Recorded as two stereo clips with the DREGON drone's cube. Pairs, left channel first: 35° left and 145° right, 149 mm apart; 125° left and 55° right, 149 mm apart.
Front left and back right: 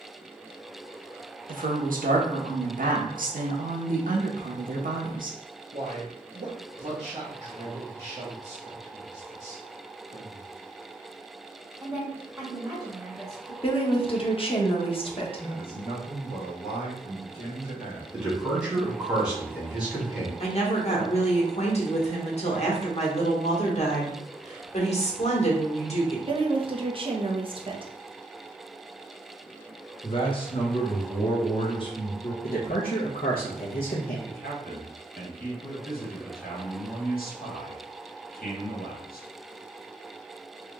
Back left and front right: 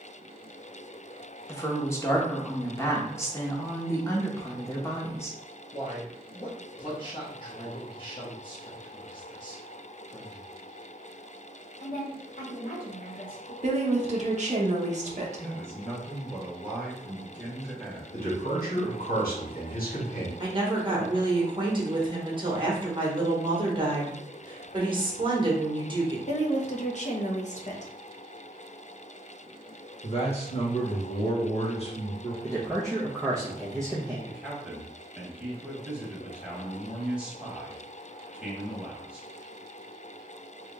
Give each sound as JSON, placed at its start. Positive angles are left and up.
{"t": 1.5, "sound": "a woman speaking", "azimuth_deg": -165, "distance_m": 1.1}
{"t": 5.7, "sound": "a man speaking", "azimuth_deg": 175, "distance_m": 1.2}
{"t": 11.8, "sound": "a woman speaking", "azimuth_deg": 145, "distance_m": 2.0}
{"t": 13.6, "sound": "a woman speaking", "azimuth_deg": -15, "distance_m": 0.9}
{"t": 15.4, "sound": "a man speaking", "azimuth_deg": 35, "distance_m": 1.4}
{"t": 18.1, "sound": "a man speaking", "azimuth_deg": 130, "distance_m": 2.0}
{"t": 20.4, "sound": "a woman speaking", "azimuth_deg": 0, "distance_m": 1.4}
{"t": 26.3, "sound": "a woman speaking", "azimuth_deg": 160, "distance_m": 0.9}
{"t": 30.0, "sound": "a man speaking", "azimuth_deg": 85, "distance_m": 1.4}
{"t": 32.4, "sound": "a man speaking", "azimuth_deg": 35, "distance_m": 0.9}
{"t": 34.3, "sound": "a man speaking", "azimuth_deg": 25, "distance_m": 1.5}